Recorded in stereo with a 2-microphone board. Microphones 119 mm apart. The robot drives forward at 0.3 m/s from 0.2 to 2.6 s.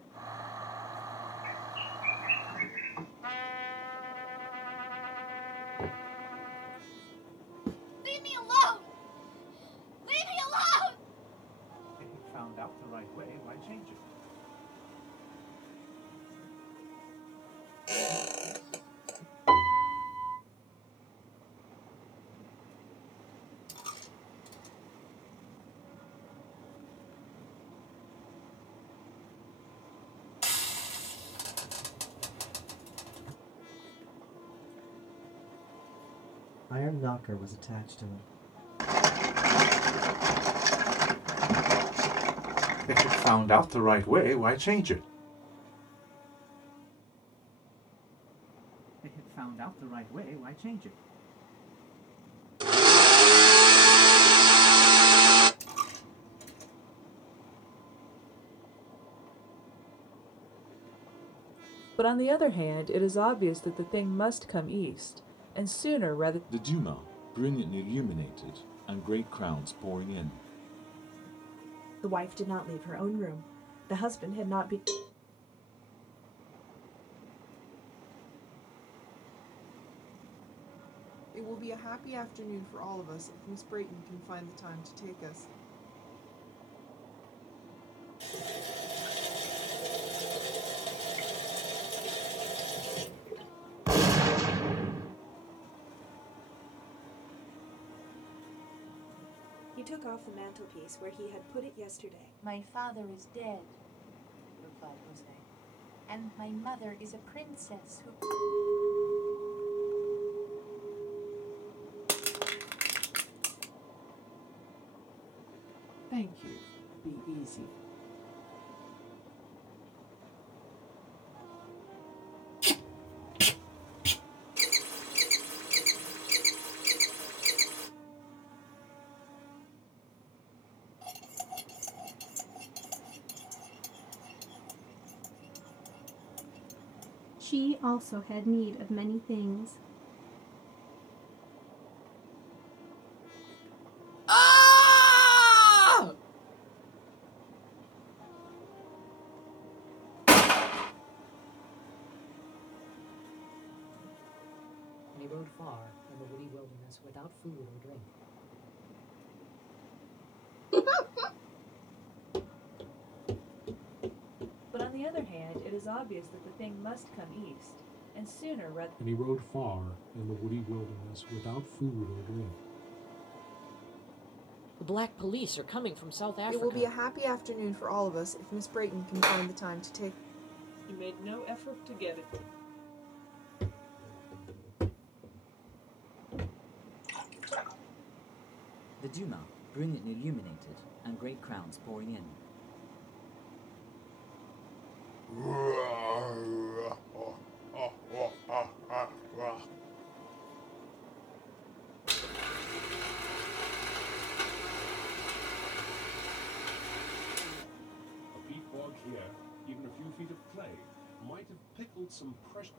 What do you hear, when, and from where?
1.4 s a bird: 35° left (ahead or behind), 0.9 m; by 3.1 s 30° left (ahead or behind), 1.2 m
3.2 s a trumpet: 30° left (ahead or behind), 2 m
5.8 s footsteps: 15° left (ahead or behind), 1.9 m; by 7.8 s 30° right (ahead or behind), 1.0 m
8.1 s a shout: 45° left (ahead or behind), 2 m
12.0 s a man speaking: 55° left (ahead or behind), 2.5 m
17.9 s a squeak: 45° left (ahead or behind), 1.0 m
19.5 s a piano: 70° left (ahead or behind), 1.3 m
23.7 s a dropped coin: 40° left (ahead or behind), 1.1 m
30.4 s frying: 60° left (ahead or behind), 1.8 m
36.7 s a man speaking: 45° left (ahead or behind), 1.2 m
38.8 s a rattle: 25° right (ahead or behind), 0.8 m
42.9 s a man speaking: 30° left (ahead or behind), 2.5 m
49.0 s a man speaking: 15° right (ahead or behind), 1.0 m
52.6 s a blender: 40° right (ahead or behind), 0.5 m
55.6 s a dropped coin: 65° left (ahead or behind), 2.5 m
62.0 s a woman speaking: 35° left (ahead or behind), 0.6 m
66.5 s a man speaking: 40° left (ahead or behind), 0.6 m
72.0 s a woman speaking: 5° left (ahead or behind), 1.0 m
74.9 s a cowbell: 5° right (ahead or behind), 0.7 m
81.3 s a woman speaking: 30° left (ahead or behind), 1.1 m
88.2 s a running tap: 55° left (ahead or behind), 1.6 m
93.9 s a gunshot: 25° right (ahead or behind), 0.6 m
99.8 s a woman speaking: 70° left (ahead or behind), 2.5 m
102.4 s a man speaking: 20° left (ahead or behind), 1.8 m
108.2 s a clink: 30° left (ahead or behind), 1.3 m
112.1 s crushing: 15° right (ahead or behind), 0.7 m
116.1 s a woman speaking: 75° left (ahead or behind), 1.1 m
122.6 s tape being pulled: 70° left (ahead or behind), 1.6 m
124.6 s an alarm: 20° right (ahead or behind), 1.4 m
131.0 s cutlery clinking: 45° left (ahead or behind), 3 m
137.4 s a woman speaking: 25° right (ahead or behind), 1.1 m
144.3 s a scream: 35° left (ahead or behind), 0.7 m
150.3 s a gunshot: 15° left (ahead or behind), 1.4 m
155.1 s a man speaking: 25° left (ahead or behind), 1.7 m
160.7 s a giggle: 30° left (ahead or behind), 0.7 m
162.3 s running footsteps: 35° left (ahead or behind), 1.1 m; by 165.7 s 65° left (ahead or behind), 3 m
164.7 s a woman speaking: 50° left (ahead or behind), 2 m
169.0 s a man speaking: 40° left (ahead or behind), 1.5 m
174.8 s a man speaking: 45° left (ahead or behind), 0.5 m
176.5 s a woman speaking: 25° left (ahead or behind), 0.7 m
179.2 s a clap: 30° right (ahead or behind), 0.6 m
180.9 s a woman speaking: 60° left (ahead or behind), 1.7 m
182.3 s footsteps: 50° left (ahead or behind), 2.5 m; by 186.6 s 20° right (ahead or behind), 1.2 m
187.0 s dripping: 65° left (ahead or behind), 3 m
189.0 s a man speaking: 20° left (ahead or behind), 0.6 m
195.3 s laughter: 5° left (ahead or behind), 0.5 m
202.1 s a blender: 20° left (ahead or behind), 1.6 m
208.3 s a man speaking: 70° left (ahead or behind), 1.2 m